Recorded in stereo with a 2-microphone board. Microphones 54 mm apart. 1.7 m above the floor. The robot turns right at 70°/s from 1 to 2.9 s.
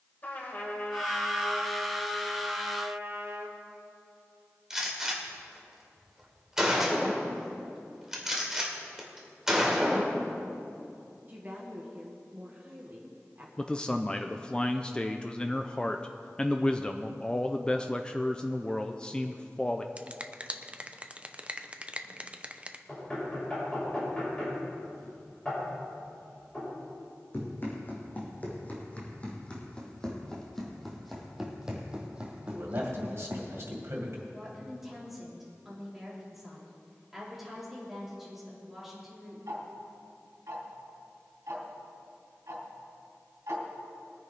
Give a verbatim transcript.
She valued him more highly. But the sunlight of the flying stage was in her heart, and the wisdom of all the best lecturers in the world seemed folly. You were left to listen to Leslie Privet. Rodman and Townsend, on the American side, advertised the advantages of the Washington route.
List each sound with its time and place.
0.2 s a trumpet: 130° left, 2 m; by 3.6 s 95° right, 2 m
4.7 s a gunshot: 10° right (ahead or behind), 2.5 m
11.3 s a woman speaking: 35° right (ahead or behind), 1.6 m
13.6 s a man speaking: 15° left (ahead or behind), 0.5 m
20.0 s a finger snap: 25° right (ahead or behind), 0.6 m
22.9 s knocking: 25° left (ahead or behind), 5.5 m
27.3 s running footsteps: 40° left (ahead or behind), 3.5 m; by 33.5 s 35° right (ahead or behind), 2.5 m
32.5 s a man speaking: 60° right (ahead or behind), 2.5 m
34.3 s a woman speaking: 5° right (ahead or behind), 4 m
39.5 s ticking: 75° right (ahead or behind), 3 m